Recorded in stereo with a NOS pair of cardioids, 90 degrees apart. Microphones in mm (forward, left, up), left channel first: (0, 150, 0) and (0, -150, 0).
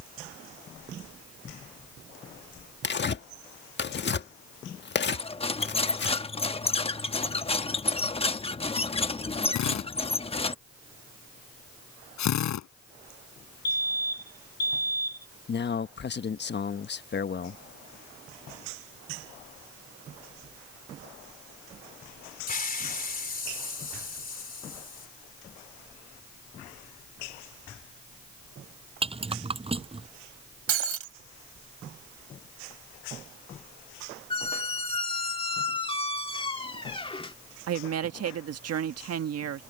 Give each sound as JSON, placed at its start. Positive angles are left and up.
{"t": 2.8, "sound": "tearing paper", "azimuth_deg": 35}
{"t": 5.1, "sound": "cutlery clinking", "azimuth_deg": 20}
{"t": 9.6, "sound": "a drill", "azimuth_deg": 65}
{"t": 13.7, "sound": "a fire alarm", "azimuth_deg": 65}
{"t": 15.5, "sound": "a man speaking", "azimuth_deg": 35}
{"t": 22.5, "sound": "a hiss", "azimuth_deg": 30}
{"t": 29.0, "sound": "a rattle", "azimuth_deg": -20}
{"t": 30.7, "sound": "breaking glass", "azimuth_deg": -50}
{"t": 34.3, "sound": "a squeak", "azimuth_deg": 20}
{"t": 37.7, "sound": "a woman speaking", "azimuth_deg": -55}